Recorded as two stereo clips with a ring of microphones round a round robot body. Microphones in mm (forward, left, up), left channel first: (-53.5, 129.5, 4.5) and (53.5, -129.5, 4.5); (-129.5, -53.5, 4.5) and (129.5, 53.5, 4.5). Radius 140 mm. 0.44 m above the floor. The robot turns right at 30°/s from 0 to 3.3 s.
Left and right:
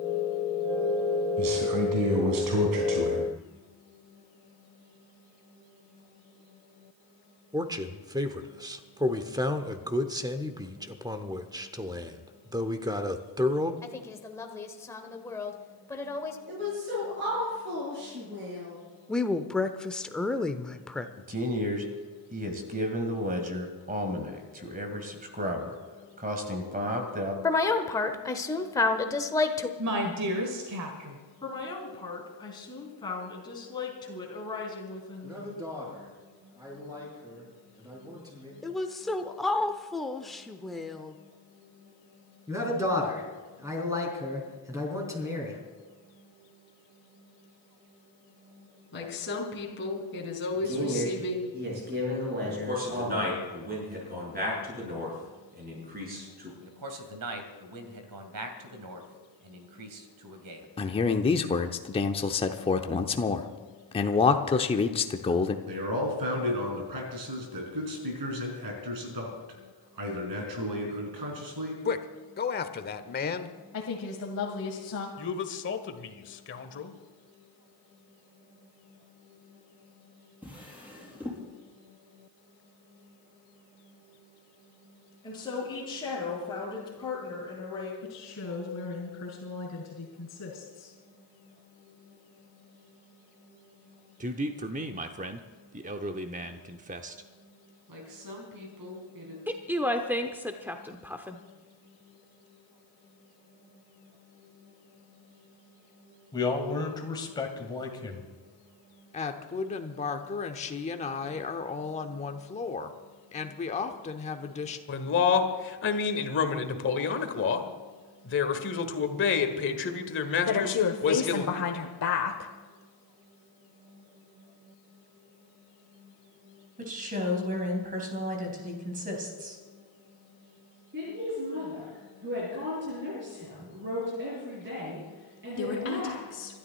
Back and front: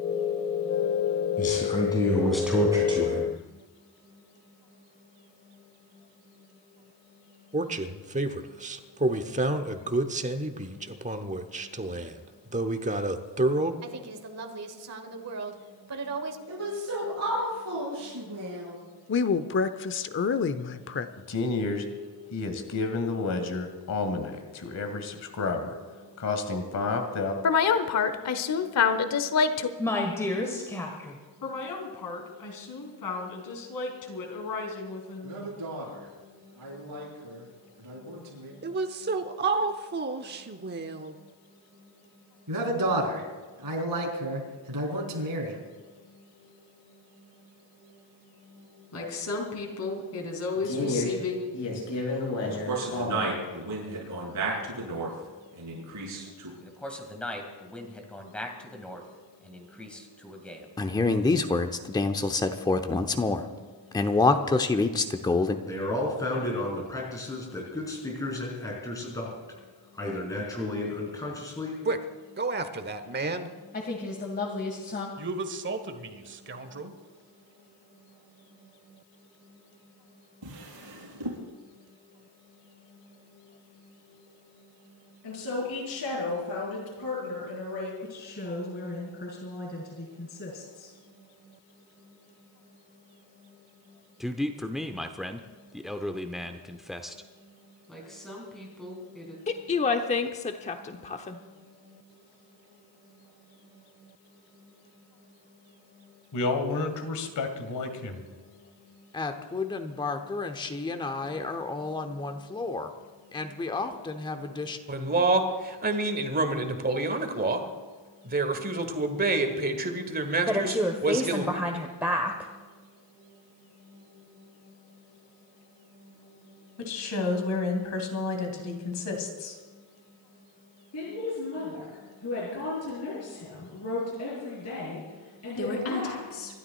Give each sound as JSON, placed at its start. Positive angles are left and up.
{"t": 1.4, "sound": "a man speaking", "azimuth_deg": -100, "distance_m": 3.0}
{"t": 7.5, "sound": "a man speaking", "azimuth_deg": -5, "distance_m": 1.0}
{"t": 13.8, "sound": "a woman speaking", "azimuth_deg": 35, "distance_m": 1.7}
{"t": 16.5, "sound": "a woman speaking", "azimuth_deg": -15, "distance_m": 9.0}
{"t": 19.1, "sound": "a woman speaking", "azimuth_deg": -160, "distance_m": 0.9}
{"t": 21.2, "sound": "a man speaking", "azimuth_deg": -125, "distance_m": 2.0}
{"t": 27.4, "sound": "a woman speaking", "azimuth_deg": -170, "distance_m": 1.1}
{"t": 29.8, "sound": "a woman speaking", "azimuth_deg": -80, "distance_m": 1.7}
{"t": 31.4, "sound": "a woman speaking", "azimuth_deg": -170, "distance_m": 4.5}
{"t": 35.2, "sound": "a man speaking", "azimuth_deg": 10, "distance_m": 8.0}
{"t": 38.6, "sound": "a woman speaking", "azimuth_deg": 25, "distance_m": 0.9}
{"t": 42.5, "sound": "a man speaking", "azimuth_deg": 10, "distance_m": 4.5}
{"t": 48.9, "sound": "a woman speaking", "azimuth_deg": 165, "distance_m": 4.0}
{"t": 50.5, "sound": "a man speaking", "azimuth_deg": -125, "distance_m": 7.5}
{"t": 52.4, "sound": "a man speaking", "azimuth_deg": -10, "distance_m": 7.0}
{"t": 56.6, "sound": "a man speaking", "azimuth_deg": -70, "distance_m": 2.5}
{"t": 60.8, "sound": "a man speaking", "azimuth_deg": 150, "distance_m": 0.9}
{"t": 65.7, "sound": "a man speaking", "azimuth_deg": -80, "distance_m": 5.0}
{"t": 71.8, "sound": "a man speaking", "azimuth_deg": 65, "distance_m": 1.2}
{"t": 73.7, "sound": "a woman speaking", "azimuth_deg": 145, "distance_m": 2.0}
{"t": 75.2, "sound": "a man speaking", "azimuth_deg": 70, "distance_m": 1.5}
{"t": 80.4, "sound": "a drawer", "azimuth_deg": 20, "distance_m": 5.5}
{"t": 85.2, "sound": "a woman speaking", "azimuth_deg": -175, "distance_m": 8.0}
{"t": 88.0, "sound": "a woman speaking", "azimuth_deg": 150, "distance_m": 6.0}
{"t": 94.2, "sound": "a man speaking", "azimuth_deg": -65, "distance_m": 0.8}
{"t": 97.9, "sound": "a woman speaking", "azimuth_deg": -70, "distance_m": 4.5}
{"t": 99.5, "sound": "a woman speaking", "azimuth_deg": -140, "distance_m": 0.9}
{"t": 106.3, "sound": "a man speaking", "azimuth_deg": -175, "distance_m": 2.5}
{"t": 109.1, "sound": "a woman speaking", "azimuth_deg": 145, "distance_m": 1.1}
{"t": 114.9, "sound": "a man speaking", "azimuth_deg": 75, "distance_m": 1.8}
{"t": 120.5, "sound": "a woman speaking", "azimuth_deg": 105, "distance_m": 1.3}
{"t": 126.8, "sound": "a woman speaking", "azimuth_deg": -130, "distance_m": 3.5}
{"t": 130.9, "sound": "a woman speaking", "azimuth_deg": -120, "distance_m": 7.0}
{"t": 135.6, "sound": "a woman speaking", "azimuth_deg": 160, "distance_m": 6.0}